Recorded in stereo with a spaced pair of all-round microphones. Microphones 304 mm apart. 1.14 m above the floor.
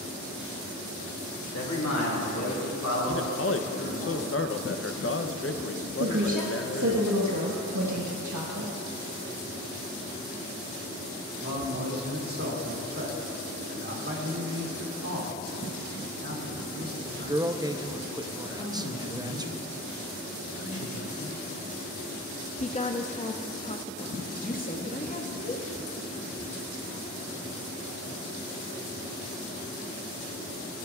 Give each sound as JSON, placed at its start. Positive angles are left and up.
{"t": 1.4, "sound": "a man speaking", "side_deg": 65, "distance_m": 2.0}
{"t": 3.1, "sound": "a man speaking", "side_deg": 50, "distance_m": 0.6}
{"t": 6.0, "sound": "a woman speaking", "side_deg": -75, "distance_m": 1.3}
{"t": 11.4, "sound": "a man speaking", "side_deg": -50, "distance_m": 2.5}
{"t": 17.2, "sound": "a man speaking", "side_deg": -15, "distance_m": 0.5}
{"t": 18.5, "sound": "a man speaking", "side_deg": 70, "distance_m": 2.0}
{"t": 22.6, "sound": "a woman speaking", "side_deg": 25, "distance_m": 0.6}
{"t": 24.3, "sound": "a woman speaking", "side_deg": 30, "distance_m": 1.5}